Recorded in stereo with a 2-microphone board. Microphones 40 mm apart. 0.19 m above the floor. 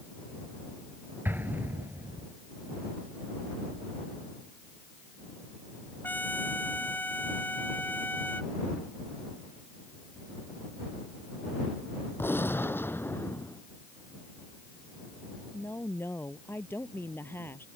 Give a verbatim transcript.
No, no, I don't mean the hash.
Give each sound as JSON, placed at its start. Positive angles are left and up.
{"t": 1.2, "sound": "an explosion", "side_deg": -50}
{"t": 6.0, "sound": "a trumpet", "side_deg": 50}
{"t": 12.2, "sound": "a gunshot", "side_deg": 60}
{"t": 15.5, "sound": "a woman speaking", "side_deg": 60}